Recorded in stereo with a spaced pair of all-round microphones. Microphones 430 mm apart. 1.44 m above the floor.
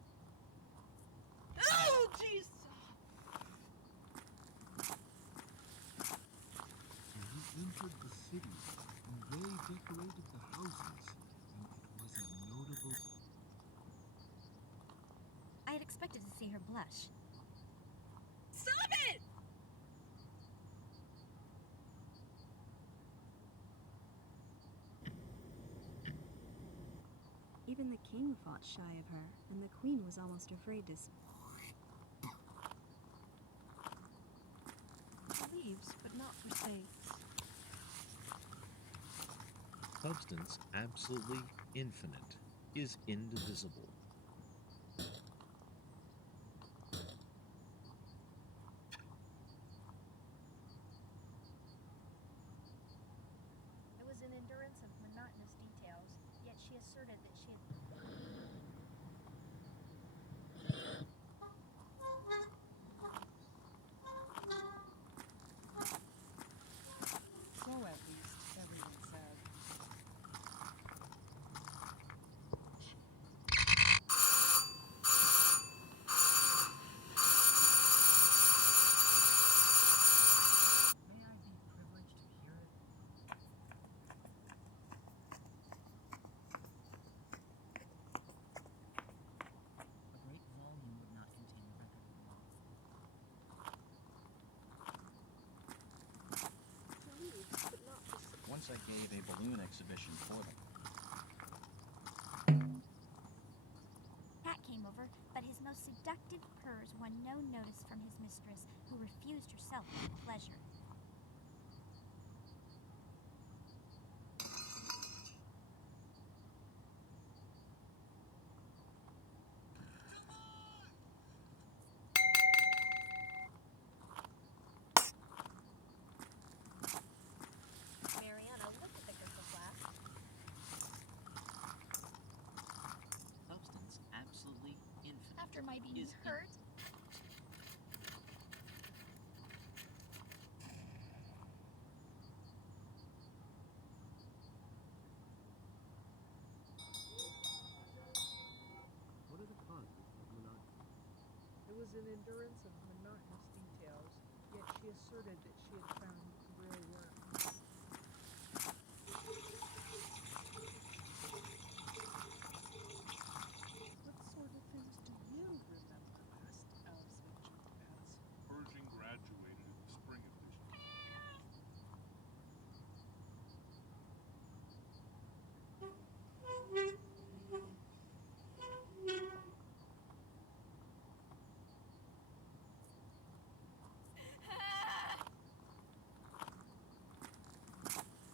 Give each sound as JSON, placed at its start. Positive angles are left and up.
{"t": 1.5, "sound": "a shout", "side_deg": -45}
{"t": 7.1, "sound": "a man speaking", "side_deg": 40}
{"t": 12.0, "sound": "a bicycle bell", "side_deg": -25}
{"t": 15.7, "sound": "a woman speaking", "side_deg": 60}
{"t": 18.5, "sound": "a shout", "side_deg": -20}
{"t": 25.0, "sound": "ticking", "side_deg": 15}
{"t": 27.7, "sound": "a woman speaking", "side_deg": -40}
{"t": 31.2, "sound": "throat clearing", "side_deg": 60}
{"t": 35.3, "sound": "a woman speaking", "side_deg": 60}
{"t": 37.4, "sound": "scissors", "side_deg": 0}
{"t": 40.0, "sound": "a man speaking", "side_deg": 20}
{"t": 43.4, "sound": "a rattle", "side_deg": -25}
{"t": 48.9, "sound": "a splash", "side_deg": -70}
{"t": 54.0, "sound": "a woman speaking", "side_deg": -65}
{"t": 57.7, "sound": "breathing", "side_deg": 25}
{"t": 61.4, "sound": "a squeak", "side_deg": 60}
{"t": 67.5, "sound": "a woman speaking", "side_deg": 80}
{"t": 70.8, "sound": "writing", "side_deg": 50}
{"t": 74.1, "sound": "a doorbell", "side_deg": 35}
{"t": 81.0, "sound": "a man speaking", "side_deg": -35}
{"t": 83.3, "sound": "running footsteps", "side_deg": 80}
{"t": 90.1, "sound": "a man speaking", "side_deg": 30}
{"t": 97.0, "sound": "a woman speaking", "side_deg": -5}
{"t": 98.5, "sound": "a man speaking", "side_deg": 75}
{"t": 102.5, "sound": "a snare drum", "side_deg": -20}
{"t": 104.4, "sound": "a woman speaking", "side_deg": 60}
{"t": 109.8, "sound": "a whoosh", "side_deg": 45}
{"t": 114.4, "sound": "breaking glass", "side_deg": -40}
{"t": 119.8, "sound": "a shout", "side_deg": 85}
{"t": 122.2, "sound": "a bell", "side_deg": 45}
{"t": 125.0, "sound": "breaking glass", "side_deg": -5}
{"t": 128.2, "sound": "a woman speaking", "side_deg": -80}
{"t": 130.8, "sound": "a dropped coin", "side_deg": 60}
{"t": 133.5, "sound": "a man speaking", "side_deg": -60}
{"t": 135.4, "sound": "a woman speaking", "side_deg": 60}
{"t": 136.8, "sound": "scissors", "side_deg": -30}
{"t": 140.6, "sound": "an explosion", "side_deg": -75}
{"t": 146.8, "sound": "a bell", "side_deg": 10}
{"t": 149.3, "sound": "a man speaking", "side_deg": -10}
{"t": 151.7, "sound": "a woman speaking", "side_deg": -25}
{"t": 157.4, "sound": "cutlery clinking", "side_deg": 20}
{"t": 159.1, "sound": "dripping", "side_deg": 15}
{"t": 164.1, "sound": "a woman speaking", "side_deg": -75}
{"t": 168.5, "sound": "a man speaking", "side_deg": -85}
{"t": 170.7, "sound": "a cat meowing", "side_deg": -55}
{"t": 175.8, "sound": "a squeak", "side_deg": -20}
{"t": 184.2, "sound": "a gasp", "side_deg": 50}